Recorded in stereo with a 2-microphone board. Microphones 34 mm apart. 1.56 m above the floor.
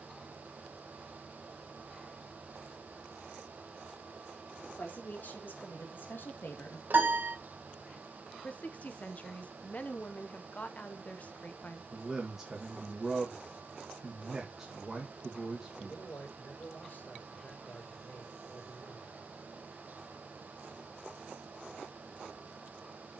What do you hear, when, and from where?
4.8 s a woman speaking: 55° left (ahead or behind), 4.5 m; by 6.8 s 85° left, 2.5 m
6.9 s a piano: 65° right (ahead or behind), 2.5 m
8.4 s a woman speaking: 45° left (ahead or behind), 1.1 m
11.9 s a man speaking: 10° right (ahead or behind), 2 m
15.8 s a man speaking: 70° left (ahead or behind), 4.5 m